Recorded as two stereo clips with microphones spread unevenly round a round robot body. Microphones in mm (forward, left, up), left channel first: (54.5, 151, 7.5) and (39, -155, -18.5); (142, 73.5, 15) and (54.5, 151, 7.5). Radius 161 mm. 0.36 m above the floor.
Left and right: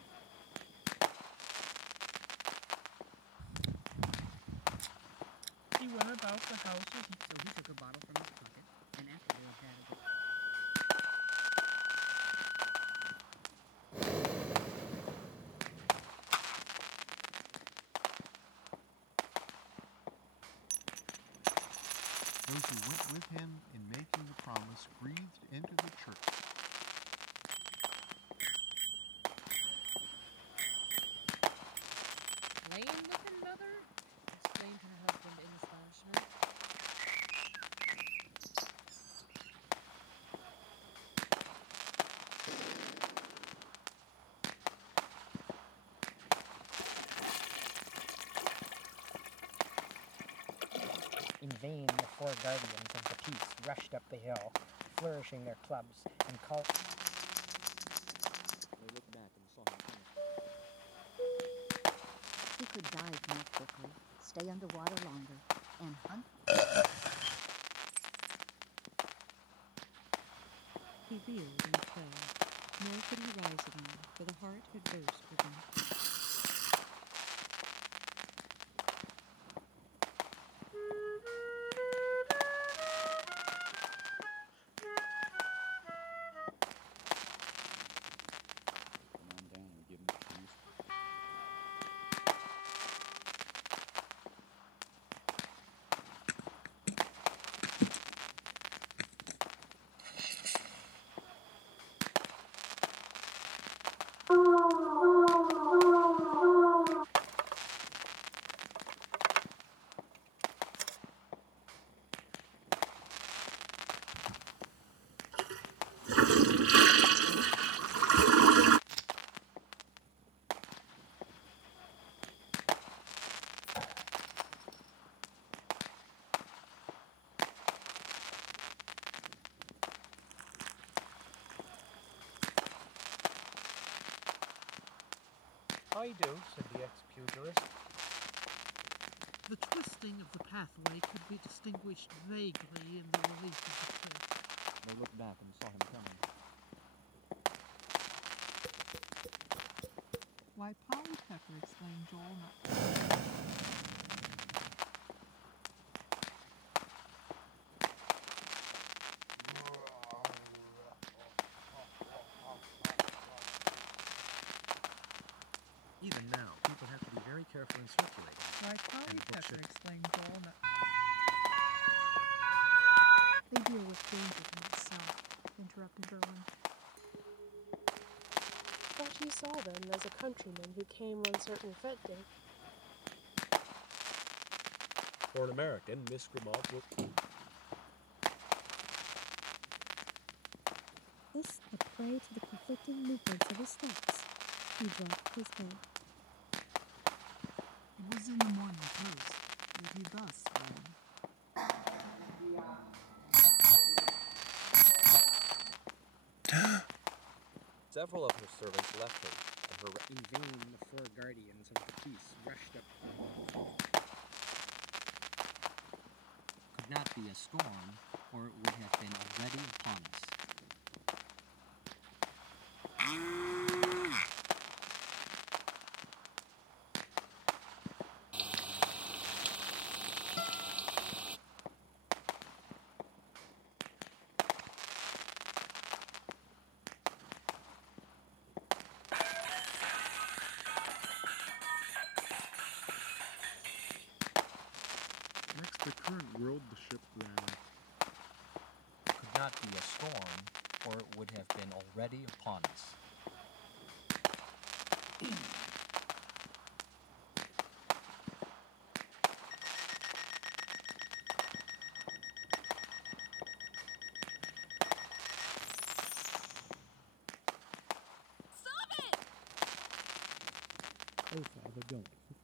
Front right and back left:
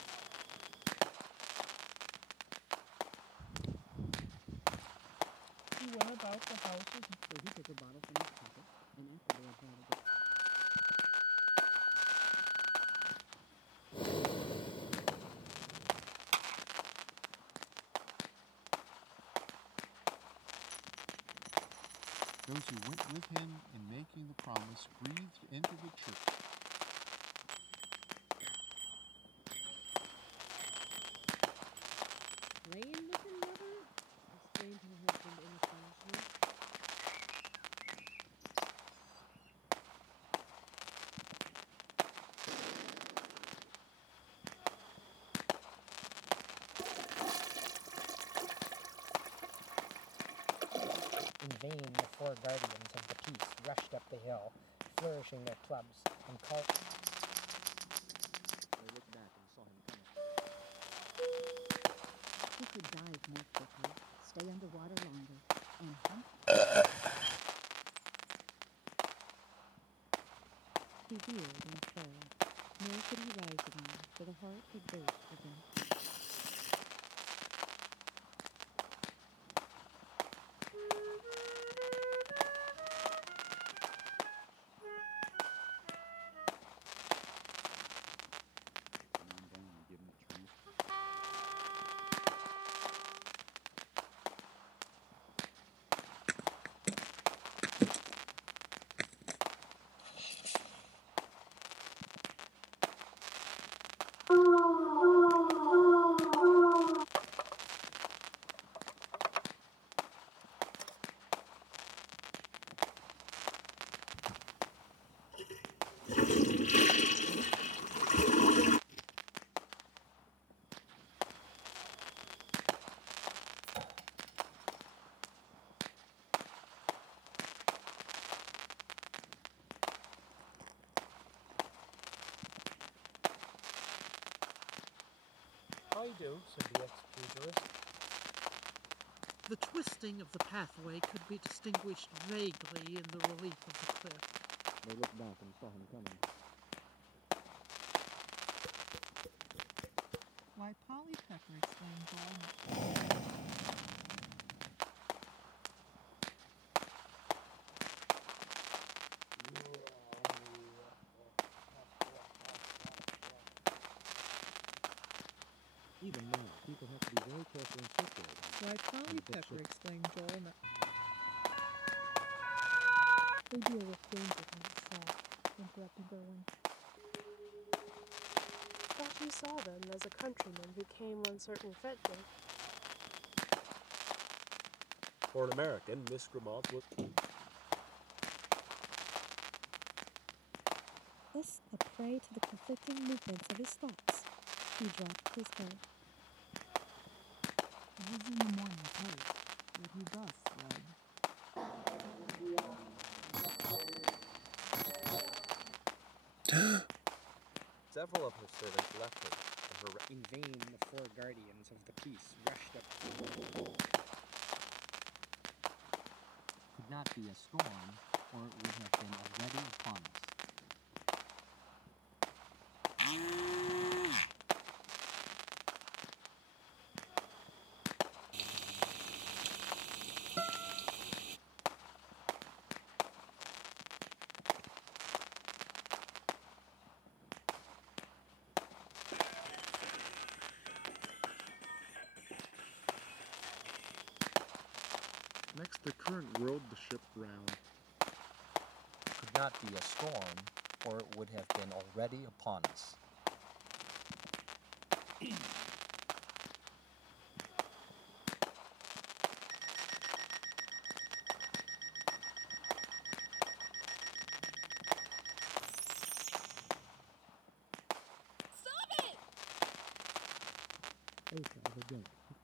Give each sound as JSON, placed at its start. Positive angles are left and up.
{"t": 3.4, "sound": "chewing", "azimuth_deg": -120}
{"t": 5.8, "sound": "a woman speaking", "azimuth_deg": -55}
{"t": 7.3, "sound": "a man speaking", "azimuth_deg": -115}
{"t": 10.1, "sound": "a flute", "azimuth_deg": -10}
{"t": 13.9, "sound": "breathing", "azimuth_deg": -15}
{"t": 16.3, "sound": "a clap", "azimuth_deg": 135}
{"t": 20.7, "sound": "a dropped coin", "azimuth_deg": -130}
{"t": 22.5, "sound": "a man speaking", "azimuth_deg": 105}
{"t": 25.2, "sound": "a finger snap", "azimuth_deg": 20}
{"t": 27.5, "sound": "a bicycle bell", "azimuth_deg": -155}
{"t": 32.6, "sound": "a woman speaking", "azimuth_deg": -95}
{"t": 36.8, "sound": "a bird", "azimuth_deg": -105}
{"t": 42.5, "sound": "a gunshot", "azimuth_deg": 155}
{"t": 46.8, "sound": "a toilet flushing", "azimuth_deg": 90}
{"t": 51.4, "sound": "a man speaking", "azimuth_deg": -10}
{"t": 56.7, "sound": "scissors", "azimuth_deg": 170}
{"t": 58.8, "sound": "a man speaking", "azimuth_deg": 160}
{"t": 60.2, "sound": "a chime", "azimuth_deg": 20}
{"t": 62.6, "sound": "a woman speaking", "azimuth_deg": 180}
{"t": 66.5, "sound": "a bird", "azimuth_deg": 40}
{"t": 67.9, "sound": "keys jangling", "azimuth_deg": -140}
{"t": 71.1, "sound": "a woman speaking", "azimuth_deg": -155}
{"t": 75.7, "sound": "tearing paper", "azimuth_deg": -65}
{"t": 80.7, "sound": "a flute", "azimuth_deg": 175}
{"t": 89.2, "sound": "a man speaking", "azimuth_deg": -165}
{"t": 90.7, "sound": "a trumpet", "azimuth_deg": 100}
{"t": 96.3, "sound": "a thud", "azimuth_deg": 50}
{"t": 100.0, "sound": "a sneeze", "azimuth_deg": -40}
{"t": 104.3, "sound": "an alarm", "azimuth_deg": -10}
{"t": 107.2, "sound": "a running tap", "azimuth_deg": -85}
{"t": 114.1, "sound": "a toilet flushing", "azimuth_deg": -50}
{"t": 118.9, "sound": "scissors", "azimuth_deg": -100}
{"t": 123.6, "sound": "a clink", "azimuth_deg": 165}
{"t": 130.2, "sound": "crumpling", "azimuth_deg": -145}
{"t": 135.9, "sound": "a man speaking", "azimuth_deg": -10}
{"t": 139.5, "sound": "a man speaking", "azimuth_deg": 50}
{"t": 144.8, "sound": "a man speaking", "azimuth_deg": -120}
{"t": 148.7, "sound": "tapping", "azimuth_deg": -170}
{"t": 150.6, "sound": "a woman speaking", "azimuth_deg": 160}
{"t": 152.6, "sound": "breathing", "azimuth_deg": -50}
{"t": 159.4, "sound": "laughter", "azimuth_deg": -105}
{"t": 166.0, "sound": "a man speaking", "azimuth_deg": -100}
{"t": 168.6, "sound": "a woman speaking", "azimuth_deg": 110}
{"t": 170.6, "sound": "a siren", "azimuth_deg": -90}
{"t": 173.5, "sound": "a woman speaking", "azimuth_deg": -145}
{"t": 177.0, "sound": "a clink", "azimuth_deg": -135}
{"t": 179.0, "sound": "a woman speaking", "azimuth_deg": -60}
{"t": 181.2, "sound": "a finger snap", "azimuth_deg": -175}
{"t": 185.3, "sound": "a man speaking", "azimuth_deg": 125}
{"t": 186.9, "sound": "a door slam", "azimuth_deg": -160}
{"t": 191.3, "sound": "a woman speaking", "azimuth_deg": 150}
{"t": 198.0, "sound": "a woman speaking", "azimuth_deg": -145}
{"t": 201.6, "sound": "a bicycle bell", "azimuth_deg": -130}
{"t": 206.4, "sound": "a gasp", "azimuth_deg": 90}
{"t": 207.9, "sound": "a man speaking", "azimuth_deg": -50}
{"t": 210.1, "sound": "a man speaking", "azimuth_deg": 145}
{"t": 213.0, "sound": "knocking", "azimuth_deg": -125}
{"t": 216.7, "sound": "a man speaking", "azimuth_deg": -155}
{"t": 223.0, "sound": "a blender", "azimuth_deg": 5}
{"t": 228.3, "sound": "frying", "azimuth_deg": 180}
{"t": 230.4, "sound": "a guitar", "azimuth_deg": 65}
{"t": 234.6, "sound": "snoring", "azimuth_deg": -105}
{"t": 239.1, "sound": "breaking glass", "azimuth_deg": -100}
{"t": 245.5, "sound": "a man speaking", "azimuth_deg": 45}
{"t": 249.2, "sound": "a man speaking", "azimuth_deg": 85}
{"t": 255.2, "sound": "throat clearing", "azimuth_deg": 165}
{"t": 259.5, "sound": "an alarm clock", "azimuth_deg": 85}
{"t": 265.6, "sound": "a squeak", "azimuth_deg": 125}
{"t": 268.5, "sound": "a shout", "azimuth_deg": 140}
{"t": 271.3, "sound": "a man speaking", "azimuth_deg": -170}